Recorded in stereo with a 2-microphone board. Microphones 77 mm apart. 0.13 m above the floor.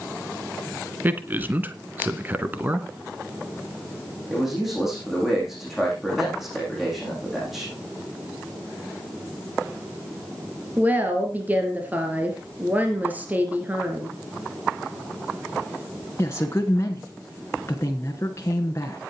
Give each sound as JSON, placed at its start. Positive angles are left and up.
{"t": 1.0, "sound": "a man speaking", "side_deg": -25, "distance_m": 1.1}
{"t": 4.3, "sound": "a man speaking", "side_deg": -5, "distance_m": 7.0}
{"t": 10.8, "sound": "a woman speaking", "side_deg": -20, "distance_m": 2.0}
{"t": 16.2, "sound": "a woman speaking", "side_deg": 35, "distance_m": 1.4}